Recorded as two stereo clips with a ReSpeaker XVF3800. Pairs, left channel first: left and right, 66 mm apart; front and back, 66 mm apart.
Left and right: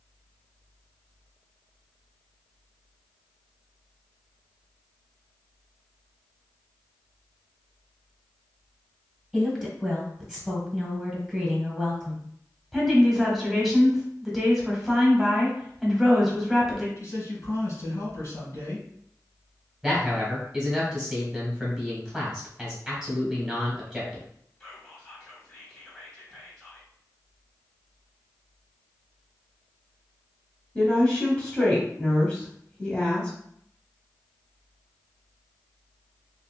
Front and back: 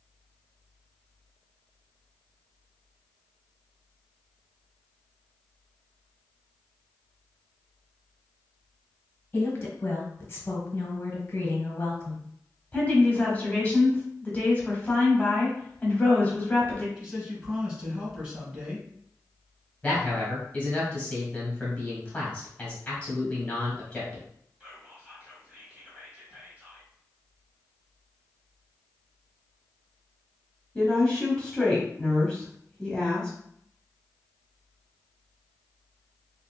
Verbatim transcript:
He looked at Will, but spoke no word of greeting or welcome. Pending these observations, the days were flying by, and Rose was rapidly. She says you promised to help her some day. That, however, is enough to save them from being classed as absolutely non-objective. Who was that company generated anytime? Did I shoot straight, nurse? He asked.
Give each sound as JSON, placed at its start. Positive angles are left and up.
{"t": 9.3, "sound": "a woman speaking", "azimuth_deg": -15, "distance_m": 1.4}
{"t": 12.7, "sound": "a woman speaking", "azimuth_deg": -5, "distance_m": 1.1}
{"t": 17.0, "sound": "a man speaking", "azimuth_deg": 110, "distance_m": 1.6}
{"t": 19.8, "sound": "a man speaking", "azimuth_deg": -25, "distance_m": 1.3}
{"t": 24.6, "sound": "whispering", "azimuth_deg": 150, "distance_m": 1.5}
{"t": 30.8, "sound": "a woman speaking", "azimuth_deg": 55, "distance_m": 1.0}